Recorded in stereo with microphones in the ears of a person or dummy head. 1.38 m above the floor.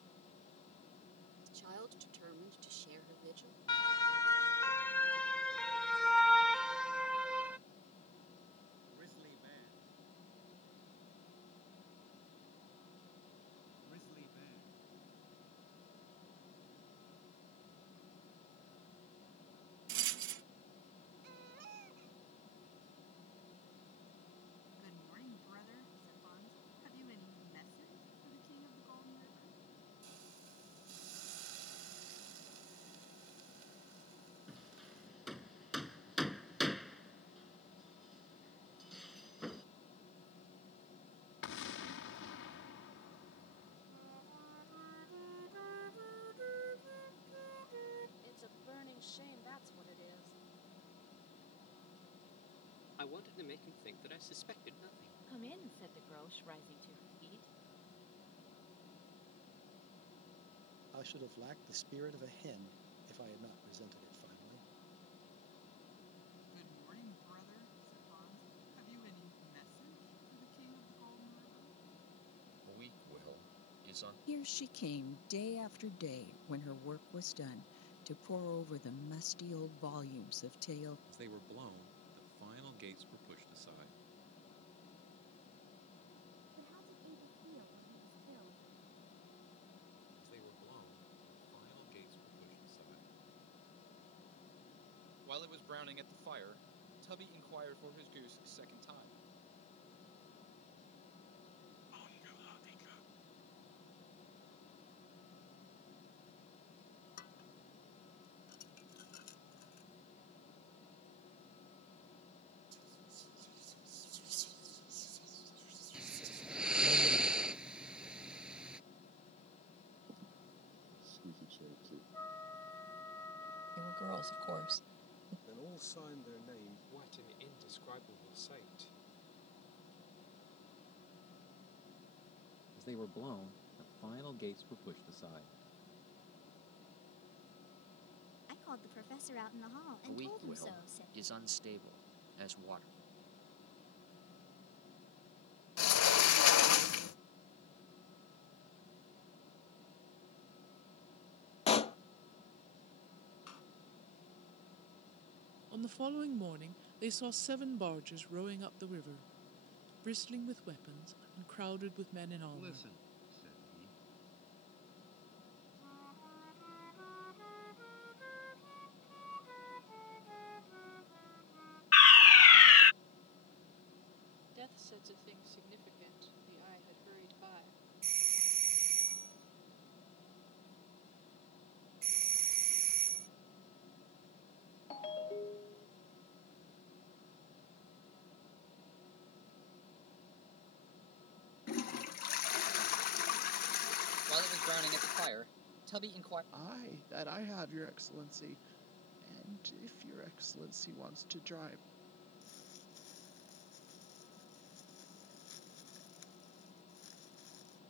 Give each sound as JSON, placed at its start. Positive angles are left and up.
{"t": 1.5, "sound": "a woman speaking", "side_deg": -75}
{"t": 3.7, "sound": "a siren", "side_deg": 25}
{"t": 8.9, "sound": "a man speaking", "side_deg": -80}
{"t": 13.8, "sound": "a man speaking", "side_deg": 80}
{"t": 19.9, "sound": "a rattle", "side_deg": -60}
{"t": 21.2, "sound": "a baby crying", "side_deg": -60}
{"t": 24.8, "sound": "a woman speaking", "side_deg": 65}
{"t": 30.0, "sound": "a hiss", "side_deg": -85}
{"t": 34.5, "sound": "hammering", "side_deg": 0}
{"t": 41.4, "sound": "an explosion", "side_deg": 65}
{"t": 43.9, "sound": "a flute", "side_deg": -60}
{"t": 48.2, "sound": "a woman speaking", "side_deg": 25}
{"t": 53.0, "sound": "a man speaking", "side_deg": 50}
{"t": 55.3, "sound": "a woman speaking", "side_deg": 15}
{"t": 60.9, "sound": "a man speaking", "side_deg": -60}
{"t": 66.5, "sound": "a woman speaking", "side_deg": 80}
{"t": 72.7, "sound": "a man speaking", "side_deg": -60}
{"t": 74.3, "sound": "a woman speaking", "side_deg": 80}
{"t": 81.1, "sound": "a man speaking", "side_deg": -60}
{"t": 86.6, "sound": "a woman speaking", "side_deg": -80}
{"t": 90.2, "sound": "a man speaking", "side_deg": 65}
{"t": 95.3, "sound": "a man speaking", "side_deg": -60}
{"t": 101.9, "sound": "whispering", "side_deg": 70}
{"t": 107.2, "sound": "dishes clattering", "side_deg": 50}
{"t": 112.7, "sound": "whispering", "side_deg": -80}
{"t": 115.9, "sound": "snoring", "side_deg": -5}
{"t": 120.1, "sound": "a squeak", "side_deg": -40}
{"t": 122.1, "sound": "a flute", "side_deg": 15}
{"t": 123.8, "sound": "a woman speaking", "side_deg": -30}
{"t": 125.5, "sound": "a man speaking", "side_deg": 15}
{"t": 126.9, "sound": "a man speaking", "side_deg": 35}
{"t": 132.8, "sound": "a man speaking", "side_deg": 20}
{"t": 138.5, "sound": "a woman speaking", "side_deg": 70}
{"t": 140.1, "sound": "a man speaking", "side_deg": -85}
{"t": 145.8, "sound": "a sliding door", "side_deg": 90}
{"t": 151.7, "sound": "a pop", "side_deg": 35}
{"t": 153.5, "sound": "a door slam", "side_deg": 85}
{"t": 155.7, "sound": "a woman speaking", "side_deg": -45}
{"t": 162.5, "sound": "a man speaking", "side_deg": -5}
{"t": 165.8, "sound": "a flute", "side_deg": 5}
{"t": 171.9, "sound": "a fire alarm", "side_deg": 70}
{"t": 174.6, "sound": "a woman speaking", "side_deg": -35}
{"t": 178.0, "sound": "a doorbell", "side_deg": -45}
{"t": 184.9, "sound": "a ringtone", "side_deg": 30}
{"t": 191.7, "sound": "a toilet flushing", "side_deg": 55}
{"t": 194.3, "sound": "a man speaking", "side_deg": -25}
{"t": 196.5, "sound": "a woman speaking", "side_deg": -15}
{"t": 202.4, "sound": "crumpling", "side_deg": 85}